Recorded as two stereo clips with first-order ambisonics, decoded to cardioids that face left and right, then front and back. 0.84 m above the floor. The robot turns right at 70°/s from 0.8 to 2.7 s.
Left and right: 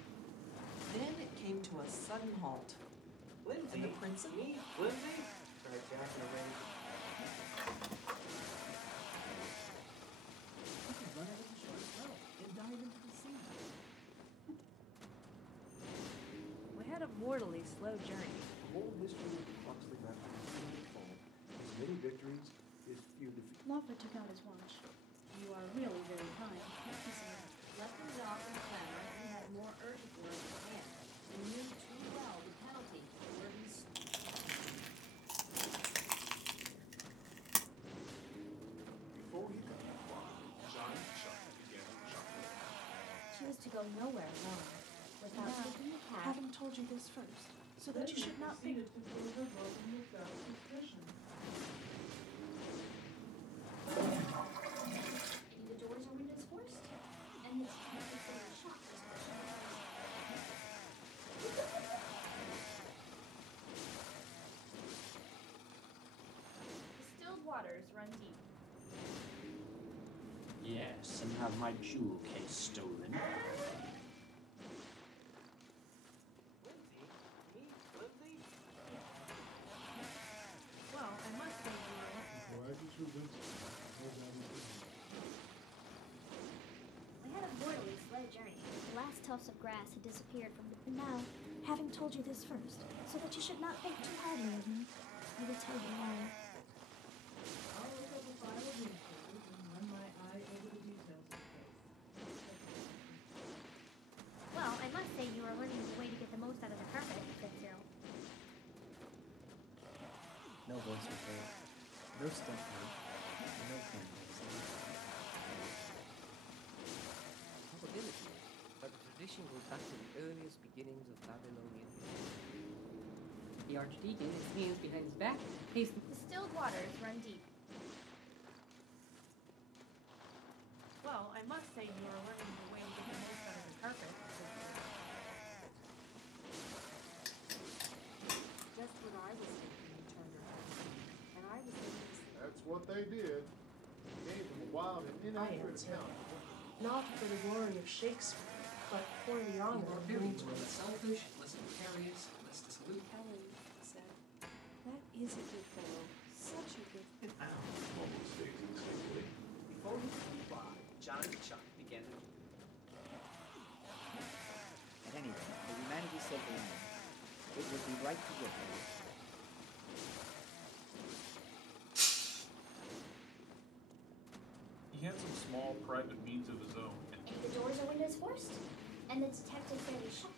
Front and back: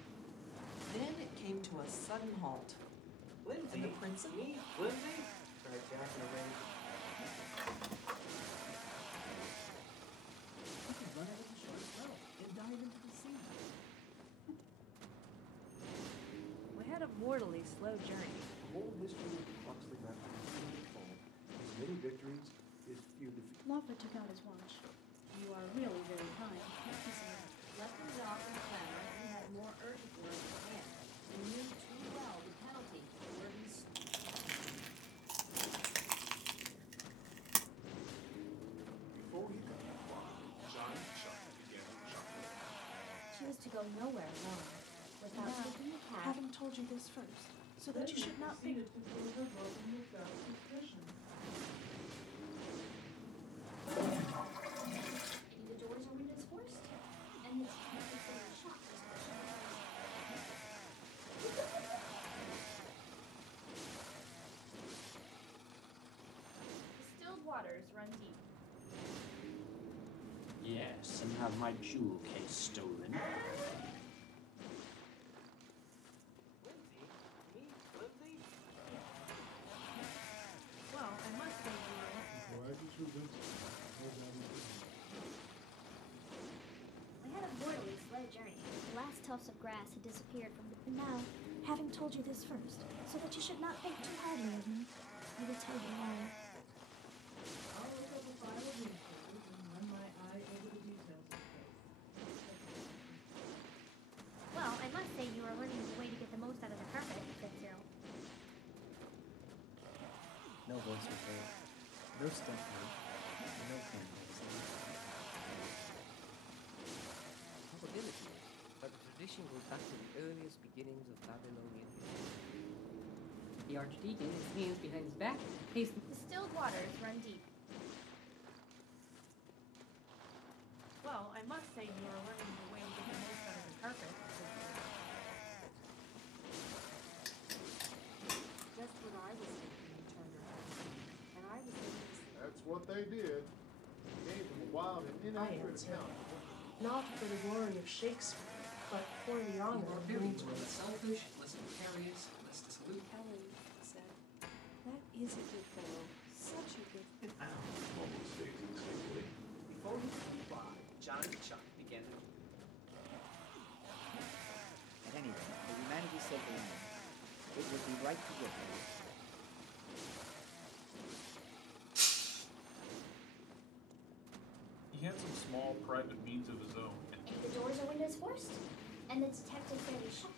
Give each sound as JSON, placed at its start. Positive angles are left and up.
{"t": 0.9, "sound": "a woman speaking", "azimuth_deg": -80, "distance_m": 1.7}
{"t": 3.5, "sound": "a man speaking", "azimuth_deg": -100, "distance_m": 3.0}
{"t": 7.5, "sound": "a squeak", "azimuth_deg": -145, "distance_m": 0.7}
{"t": 10.9, "sound": "a man speaking", "azimuth_deg": -10, "distance_m": 1.4}
{"t": 14.5, "sound": "a whoosh", "azimuth_deg": -20, "distance_m": 2.0}
{"t": 16.8, "sound": "a woman speaking", "azimuth_deg": 180, "distance_m": 0.6}
{"t": 18.6, "sound": "a man speaking", "azimuth_deg": 110, "distance_m": 1.4}
{"t": 23.6, "sound": "a woman speaking", "azimuth_deg": -30, "distance_m": 1.7}
{"t": 27.8, "sound": "a woman speaking", "azimuth_deg": -130, "distance_m": 2.5}
{"t": 34.0, "sound": "crushing", "azimuth_deg": -160, "distance_m": 0.8}
{"t": 39.1, "sound": "a man speaking", "azimuth_deg": -155, "distance_m": 3.0}
{"t": 43.3, "sound": "a woman speaking", "azimuth_deg": -135, "distance_m": 1.5}
{"t": 45.3, "sound": "a woman speaking", "azimuth_deg": -40, "distance_m": 1.5}
{"t": 47.9, "sound": "a woman speaking", "azimuth_deg": -120, "distance_m": 4.5}
{"t": 53.9, "sound": "a toilet flushing", "azimuth_deg": -75, "distance_m": 1.6}
{"t": 55.5, "sound": "a woman speaking", "azimuth_deg": -130, "distance_m": 6.0}
{"t": 61.4, "sound": "a giggle", "azimuth_deg": -130, "distance_m": 6.0}
{"t": 67.0, "sound": "a woman speaking", "azimuth_deg": -135, "distance_m": 2.5}
{"t": 70.6, "sound": "a woman speaking", "azimuth_deg": -20, "distance_m": 1.8}
{"t": 73.1, "sound": "a squeak", "azimuth_deg": -105, "distance_m": 3.0}
{"t": 76.6, "sound": "a man speaking", "azimuth_deg": -35, "distance_m": 1.9}
{"t": 80.9, "sound": "a woman speaking", "azimuth_deg": -10, "distance_m": 1.0}
{"t": 82.3, "sound": "a man speaking", "azimuth_deg": -125, "distance_m": 8.0}
{"t": 87.2, "sound": "a woman speaking", "azimuth_deg": -115, "distance_m": 3.0}
{"t": 88.9, "sound": "a woman speaking", "azimuth_deg": 90, "distance_m": 1.0}
{"t": 90.9, "sound": "a woman speaking", "azimuth_deg": 150, "distance_m": 0.9}
{"t": 97.7, "sound": "a woman speaking", "azimuth_deg": -145, "distance_m": 7.5}
{"t": 104.5, "sound": "a woman speaking", "azimuth_deg": 130, "distance_m": 0.9}
{"t": 110.7, "sound": "a man speaking", "azimuth_deg": -15, "distance_m": 1.3}
{"t": 117.6, "sound": "a man speaking", "azimuth_deg": -25, "distance_m": 0.7}
{"t": 123.7, "sound": "a man speaking", "azimuth_deg": -80, "distance_m": 1.3}
{"t": 126.1, "sound": "a woman speaking", "azimuth_deg": -165, "distance_m": 1.4}
{"t": 131.0, "sound": "a woman speaking", "azimuth_deg": -100, "distance_m": 1.3}
{"t": 137.2, "sound": "a pop", "azimuth_deg": 55, "distance_m": 1.7}
{"t": 138.7, "sound": "a woman speaking", "azimuth_deg": 105, "distance_m": 1.8}
{"t": 142.3, "sound": "a man speaking", "azimuth_deg": -45, "distance_m": 1.2}
{"t": 145.4, "sound": "a woman speaking", "azimuth_deg": -70, "distance_m": 2.5}
{"t": 149.7, "sound": "a man speaking", "azimuth_deg": -140, "distance_m": 6.0}
{"t": 153.1, "sound": "a woman speaking", "azimuth_deg": -40, "distance_m": 1.5}
{"t": 157.2, "sound": "a man speaking", "azimuth_deg": -100, "distance_m": 2.0}
{"t": 159.7, "sound": "a man speaking", "azimuth_deg": 170, "distance_m": 2.0}
{"t": 161.2, "sound": "a splash", "azimuth_deg": 35, "distance_m": 1.2}
{"t": 165.1, "sound": "a man speaking", "azimuth_deg": 175, "distance_m": 0.7}
{"t": 171.9, "sound": "breaking glass", "azimuth_deg": -150, "distance_m": 4.5}
{"t": 174.9, "sound": "a man speaking", "azimuth_deg": -25, "distance_m": 2.5}
{"t": 177.3, "sound": "a woman speaking", "azimuth_deg": -110, "distance_m": 4.0}